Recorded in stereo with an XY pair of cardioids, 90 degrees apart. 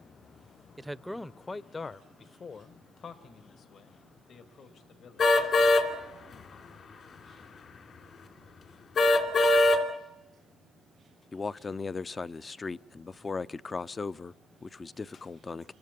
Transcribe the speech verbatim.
It had grown quite dark before, talking in this way, they approached the village. He walked on the other side of the street, and before I could cross over, which was difficult on account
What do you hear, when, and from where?
0.8 s a man speaking: 10° right, 0.7 m; by 5.5 s 75° left, 3 m
5.2 s a car horn: 60° left, 2.5 m
11.3 s a man speaking: 35° left, 0.5 m